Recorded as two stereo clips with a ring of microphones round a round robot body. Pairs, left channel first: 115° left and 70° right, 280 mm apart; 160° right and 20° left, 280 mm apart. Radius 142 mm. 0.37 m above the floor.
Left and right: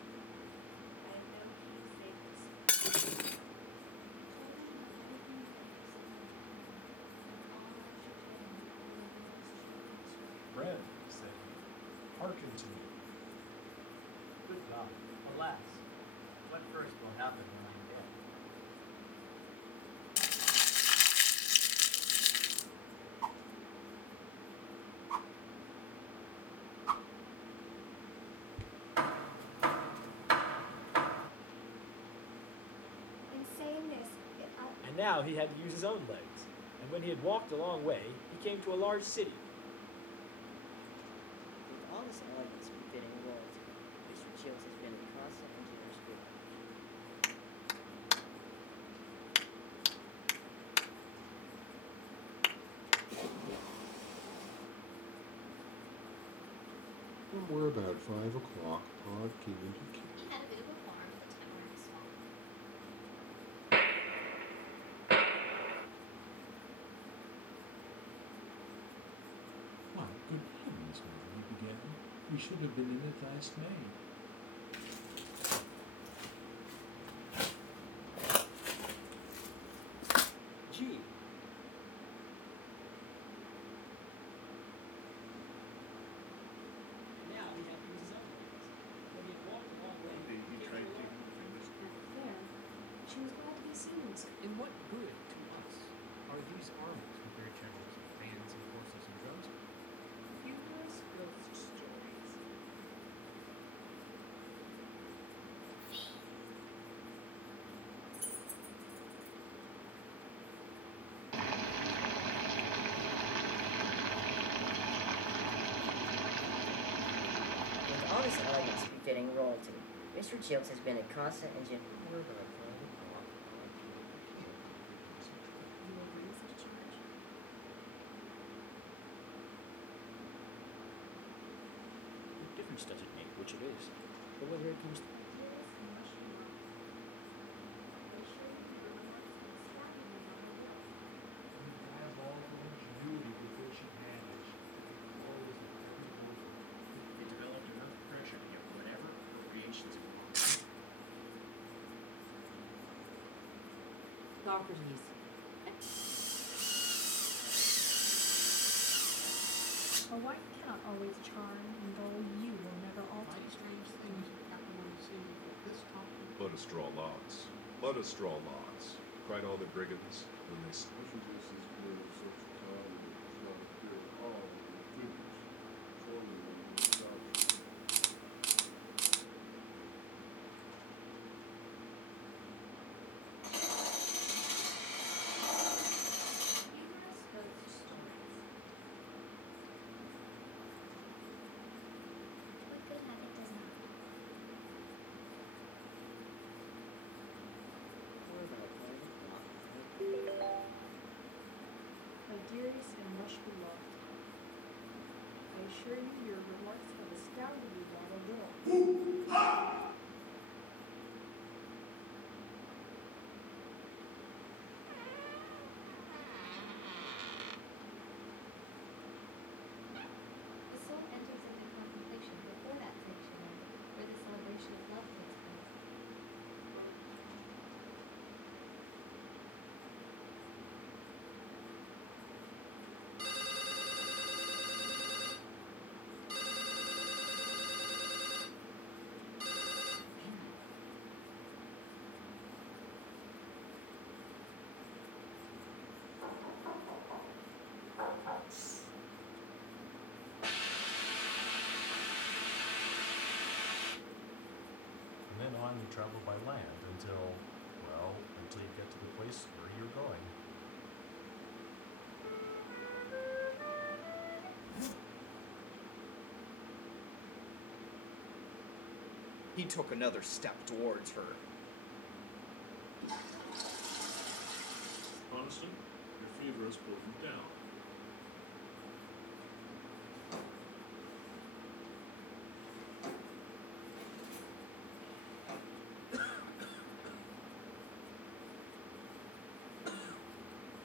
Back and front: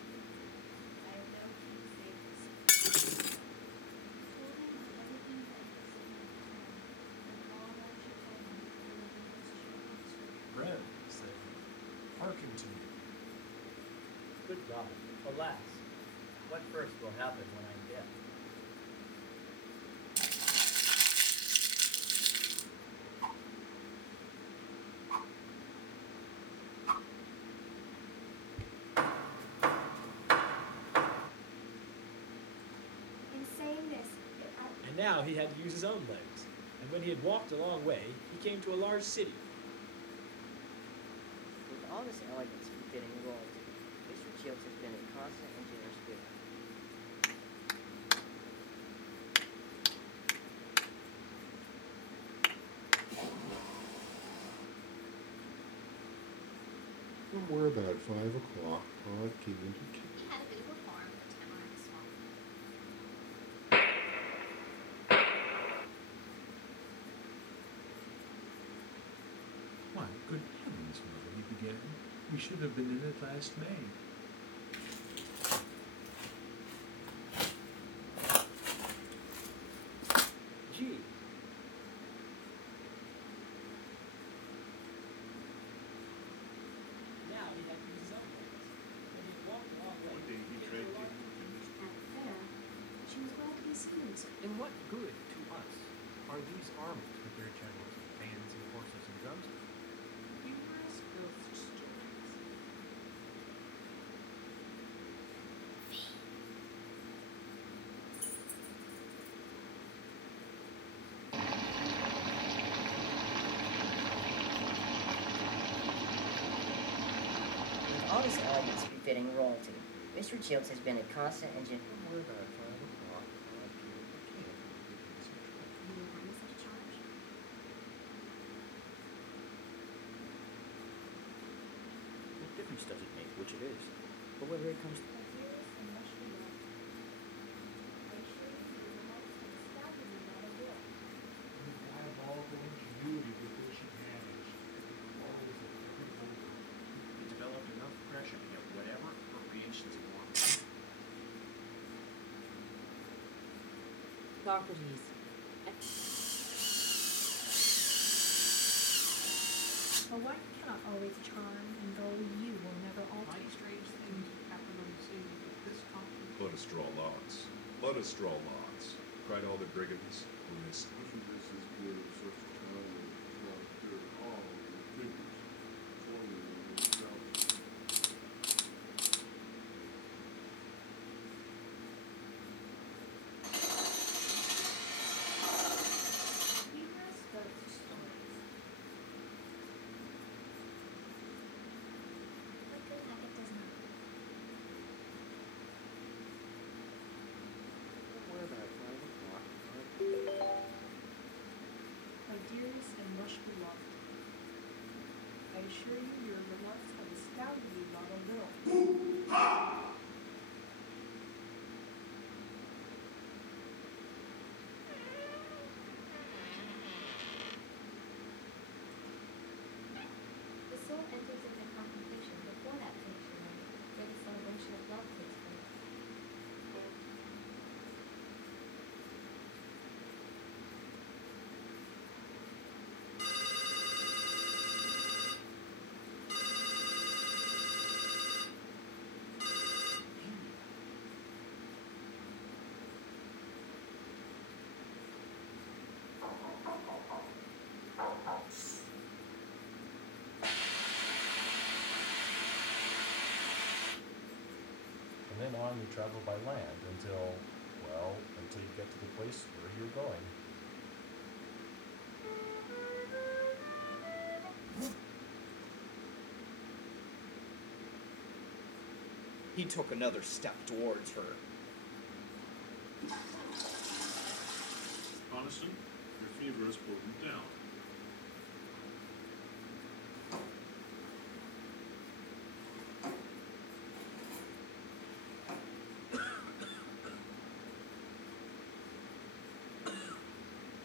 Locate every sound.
1.0 s a woman speaking: 120° right, 5.5 m
2.7 s breaking glass: 165° right, 0.6 m
4.2 s a woman speaking: 115° right, 5.5 m
10.5 s a man speaking: 165° right, 2.5 m
14.5 s a man speaking: 85° right, 2.5 m
20.2 s crumpling: 95° left, 0.9 m
23.2 s a whoosh: 40° right, 0.7 m
29.0 s hammering: 25° right, 1.0 m
33.3 s a woman speaking: 105° right, 3.5 m
34.8 s a man speaking: 35° left, 0.9 m
41.7 s a man speaking: 120° left, 0.8 m
47.2 s a clap: 170° left, 0.8 m
53.1 s a splash: 120° right, 6.5 m
57.3 s a man speaking: 15° right, 0.9 m
60.2 s a woman speaking: 130° right, 3 m
63.7 s a gunshot: 115° right, 0.8 m
69.9 s a man speaking: 10° right, 1.7 m
74.7 s footsteps: 140° right, 5.5 m; by 80.3 s 155° left, 1.0 m
80.7 s a man speaking: 95° left, 0.9 m
87.2 s a man speaking: 125° right, 6.5 m
90.1 s a man speaking: 115° right, 3.5 m
91.8 s a woman speaking: 120° right, 5 m
94.4 s a man speaking: 55° right, 0.9 m
100.4 s a woman speaking: 125° right, 5.5 m
105.8 s whispering: 110° right, 1.4 m
108.1 s keys jangling: 115° right, 2.5 m
111.3 s boiling: 50° right, 0.9 m
117.9 s a man speaking: 25° right, 1.6 m
121.9 s a man speaking: 25° right, 1.5 m
125.8 s a woman speaking: 115° right, 3 m
132.4 s a man speaking: 130° left, 0.8 m
135.1 s a woman speaking: 100° right, 2 m
141.5 s a man speaking: 110° right, 4.5 m
147.2 s a man speaking: 110° right, 2.5 m
150.3 s tape being pulled: 40° right, 1.0 m
154.4 s a man speaking: 30° right, 1.3 m
155.8 s a drill: 95° right, 3.5 m
160.1 s a woman speaking: 170° right, 2 m
163.2 s a man speaking: 140° right, 3 m
166.4 s a man speaking: 150° right, 1.4 m
170.9 s a man speaking: 120° right, 7 m
176.8 s a camera shutter: 85° right, 0.5 m
183.4 s hammering: 135° right, 6.5 m
186.7 s a woman speaking: 105° right, 3 m
192.7 s a woman speaking: 115° right, 4.5 m
198.1 s a man speaking: 140° left, 0.9 m
200.0 s a ringtone: 125° right, 0.6 m
202.3 s a woman speaking: 125° right, 5.5 m
208.7 s a shout: 115° right, 6 m
214.9 s a squeak: 90° right, 0.7 m
220.7 s a woman speaking: 130° right, 6 m
226.7 s a piano: 40° right, 2.0 m
233.2 s a ringtone: 115° right, 4 m
240.1 s a man speaking: 135° right, 4.5 m
246.2 s knocking: 145° right, 3 m
248.5 s breathing: 85° right, 1.9 m
250.4 s a hiss: 125° right, 6 m
255.3 s a man speaking: 120° left, 1.7 m
262.2 s a flute: 150° right, 3 m
264.6 s a zipper: 100° left, 1.2 m
269.6 s a man speaking: 150° left, 0.9 m
273.0 s a toilet flushing: 105° right, 3 m
275.3 s a man speaking: 120° right, 5 m
280.1 s a drawer: 140° right, 4.5 m
286.1 s a cough: 145° right, 1.6 m